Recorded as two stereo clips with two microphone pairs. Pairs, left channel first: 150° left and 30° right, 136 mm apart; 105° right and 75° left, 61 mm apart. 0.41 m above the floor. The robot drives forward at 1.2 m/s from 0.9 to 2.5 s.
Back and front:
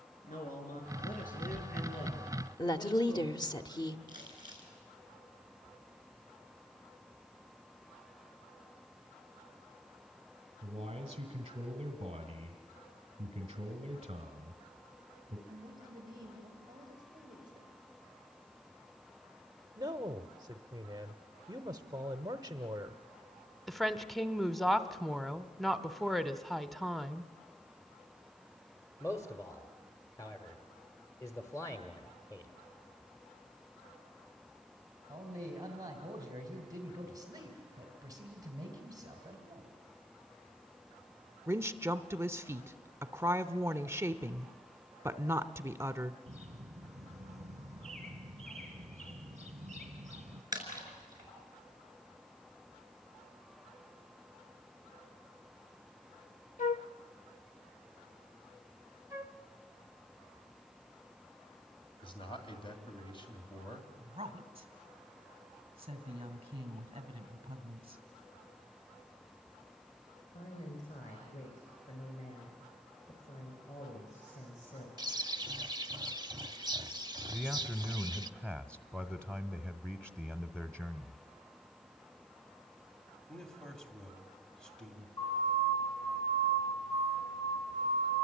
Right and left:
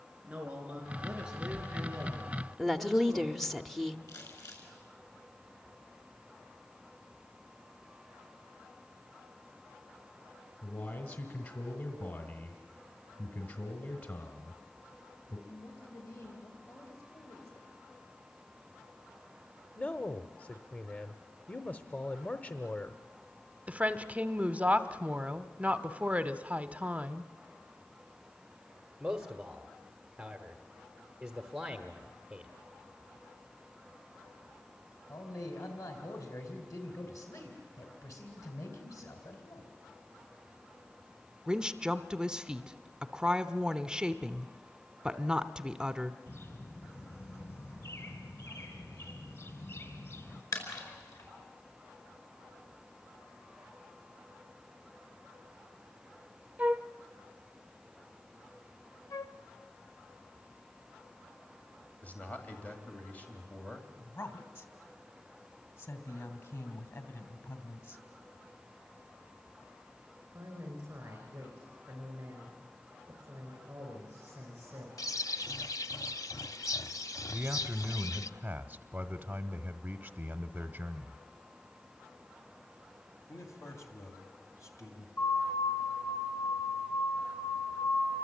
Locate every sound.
0.2 s a man speaking: 150° left, 5 m; by 3.6 s 155° left, 7 m
2.6 s a woman speaking: 170° left, 0.9 m
4.1 s crumpling: 85° right, 6 m
10.6 s a man speaking: 70° right, 2 m
15.5 s a woman speaking: 90° right, 7.5 m
19.8 s a man speaking: 60° right, 0.9 m
23.7 s a woman speaking: 65° left, 0.8 m
29.0 s a man speaking: 140° left, 1.4 m
35.1 s a man speaking: 90° right, 3 m
41.5 s a woman speaking: 20° left, 0.8 m
46.3 s a bird: 65° right, 2 m
50.5 s a splash: 90° right, 5 m
56.6 s a flute: 140° left, 0.6 m
59.1 s a flute: 95° right, 1.2 m
62.0 s a man speaking: 165° right, 2.5 m
64.0 s a woman speaking: 75° right, 2.5 m
70.3 s a man speaking: 135° left, 5 m
75.0 s a bird: 90° right, 0.6 m
77.3 s a man speaking: 80° left, 0.9 m
83.3 s a man speaking: 125° right, 2.5 m
85.2 s a siren: 150° right, 5.5 m; by 88.2 s 140° right, 7 m